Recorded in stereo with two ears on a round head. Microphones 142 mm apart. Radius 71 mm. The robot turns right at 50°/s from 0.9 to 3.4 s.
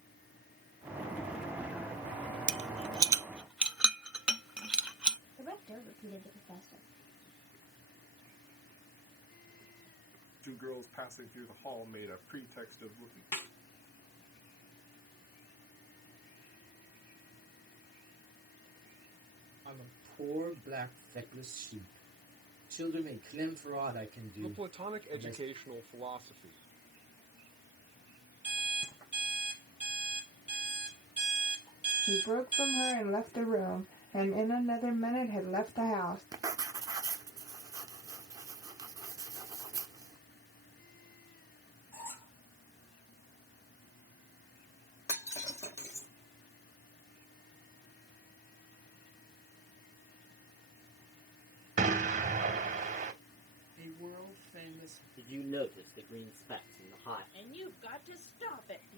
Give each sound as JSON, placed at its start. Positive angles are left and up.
{"t": 2.5, "sound": "a rattle", "side_deg": -50, "distance_m": 0.8}
{"t": 5.4, "sound": "a woman speaking", "side_deg": 5, "distance_m": 2.5}
{"t": 10.4, "sound": "a man speaking", "side_deg": 15, "distance_m": 3.5}
{"t": 13.3, "sound": "a snare drum", "side_deg": 15, "distance_m": 5.0}
{"t": 19.6, "sound": "a woman speaking", "side_deg": -50, "distance_m": 2.5}
{"t": 24.4, "sound": "a man speaking", "side_deg": -35, "distance_m": 1.1}
{"t": 28.4, "sound": "an alarm clock", "side_deg": -5, "distance_m": 6.0}
{"t": 32.1, "sound": "a woman speaking", "side_deg": 30, "distance_m": 3.0}
{"t": 36.3, "sound": "writing", "side_deg": -25, "distance_m": 1.2}
{"t": 41.9, "sound": "a squeak", "side_deg": 15, "distance_m": 3.0}
{"t": 45.1, "sound": "breaking glass", "side_deg": 20, "distance_m": 6.5}
{"t": 51.8, "sound": "an explosion", "side_deg": -45, "distance_m": 2.5}
{"t": 53.8, "sound": "a woman speaking", "side_deg": -45, "distance_m": 3.0}
{"t": 55.2, "sound": "a man speaking", "side_deg": 15, "distance_m": 5.0}
{"t": 57.3, "sound": "a woman speaking", "side_deg": 40, "distance_m": 1.7}